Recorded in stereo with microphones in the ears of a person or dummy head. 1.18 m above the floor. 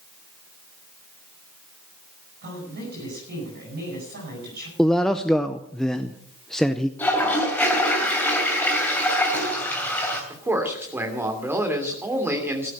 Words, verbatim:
Paul lifted his finger and made a sign to Charles. Let us go, then, said he. Of course, explained Longueville, it is only in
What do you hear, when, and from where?
2.4 s a woman speaking: 60° right (ahead or behind), 10 m
4.8 s a man speaking: 5° right (ahead or behind), 0.6 m
7.0 s a toilet flushing: 5° left (ahead or behind), 3 m
10.3 s a man speaking: 20° right (ahead or behind), 3 m